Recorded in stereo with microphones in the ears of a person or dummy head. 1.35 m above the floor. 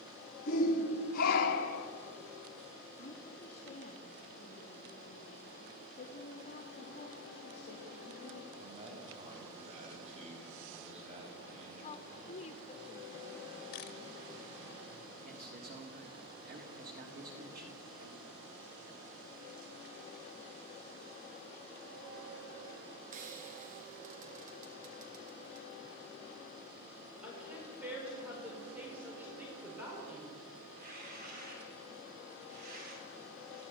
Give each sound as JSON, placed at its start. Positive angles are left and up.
{"t": 0.5, "sound": "a shout", "side_deg": 50, "distance_m": 3.0}
{"t": 3.0, "sound": "a woman speaking", "side_deg": 40, "distance_m": 2.5}
{"t": 8.6, "sound": "a man speaking", "side_deg": -35, "distance_m": 7.5}
{"t": 11.8, "sound": "a woman speaking", "side_deg": 35, "distance_m": 1.1}
{"t": 13.7, "sound": "a camera shutter", "side_deg": 65, "distance_m": 1.4}
{"t": 15.2, "sound": "a man speaking", "side_deg": -50, "distance_m": 3.0}
{"t": 23.1, "sound": "frying", "side_deg": -40, "distance_m": 3.0}
{"t": 27.2, "sound": "a woman speaking", "side_deg": -5, "distance_m": 5.0}
{"t": 30.6, "sound": "tearing paper", "side_deg": -50, "distance_m": 6.0}